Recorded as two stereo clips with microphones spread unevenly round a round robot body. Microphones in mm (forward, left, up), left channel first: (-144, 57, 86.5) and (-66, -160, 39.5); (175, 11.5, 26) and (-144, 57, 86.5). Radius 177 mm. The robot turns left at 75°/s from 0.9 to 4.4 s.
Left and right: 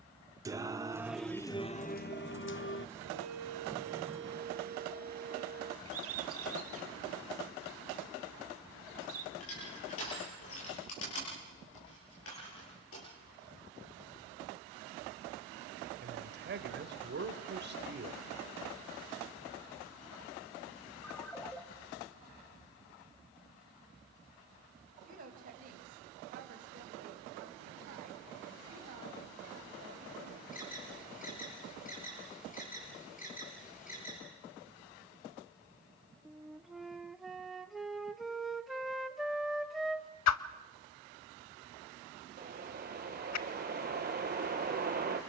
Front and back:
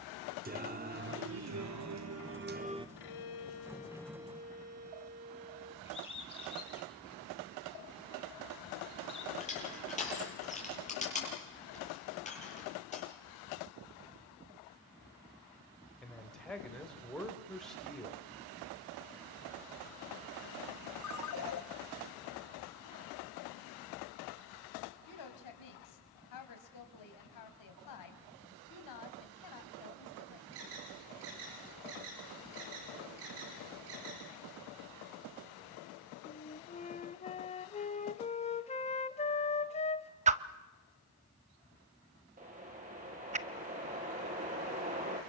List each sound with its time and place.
0.5 s singing: 125° right, 1.5 m; by 2.9 s 90° left, 1.5 m
3.0 s a violin: 15° right, 1.5 m; by 5.8 s 125° right, 1.5 m
5.8 s a bird: 80° right, 3.5 m
9.4 s crushing: 60° left, 8.5 m
16.0 s a man speaking: 90° right, 3 m
21.0 s a ringtone: 20° left, 1.7 m
25.1 s a woman speaking: 15° right, 4 m
30.5 s an alarm: 165° left, 9 m
36.2 s a flute: straight ahead, 1.3 m
40.3 s a whoosh: 105° left, 0.8 m
42.4 s a whoosh: 120° right, 4 m